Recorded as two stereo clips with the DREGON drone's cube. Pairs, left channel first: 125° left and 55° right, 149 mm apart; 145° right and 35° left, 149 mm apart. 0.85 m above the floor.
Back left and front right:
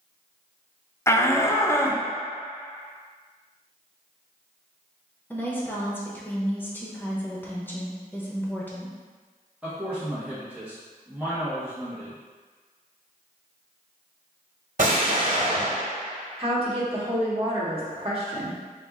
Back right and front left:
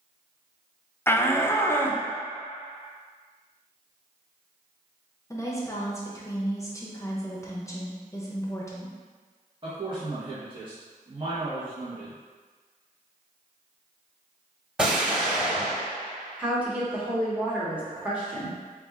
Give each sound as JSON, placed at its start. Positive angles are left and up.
{"t": 1.1, "sound": "a shout", "azimuth_deg": 165, "distance_m": 0.5}
{"t": 5.3, "sound": "a woman speaking", "azimuth_deg": 180, "distance_m": 0.8}
{"t": 9.6, "sound": "a man speaking", "azimuth_deg": 20, "distance_m": 1.1}
{"t": 14.8, "sound": "an explosion", "azimuth_deg": -50, "distance_m": 1.1}
{"t": 16.4, "sound": "a woman speaking", "azimuth_deg": -45, "distance_m": 1.1}